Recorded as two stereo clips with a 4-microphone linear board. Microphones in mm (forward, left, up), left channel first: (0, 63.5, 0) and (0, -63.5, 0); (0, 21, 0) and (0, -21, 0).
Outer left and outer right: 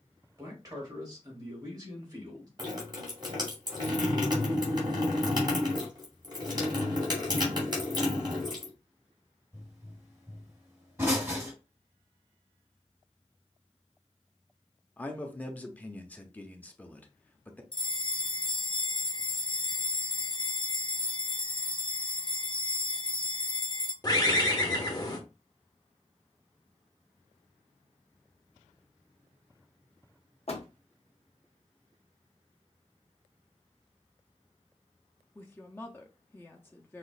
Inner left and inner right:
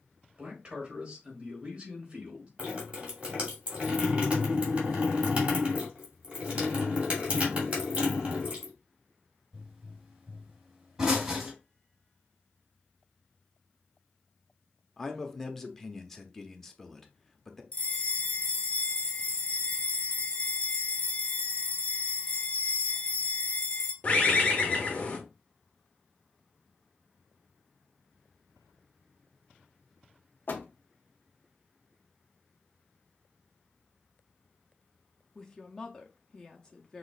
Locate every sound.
0.4 s a man speaking: 30° right (ahead or behind), 3.5 m
2.6 s dripping: 35° right (ahead or behind), 2.5 m
9.5 s a pop: 20° right (ahead or behind), 2.5 m
15.0 s a man speaking: 10° left (ahead or behind), 0.8 m
17.7 s a bell: 45° left (ahead or behind), 0.8 m
24.0 s a bird: 30° left (ahead or behind), 1.2 m
30.5 s a door slam: 55° left (ahead or behind), 1.1 m
35.4 s a woman speaking: 15° left (ahead or behind), 0.6 m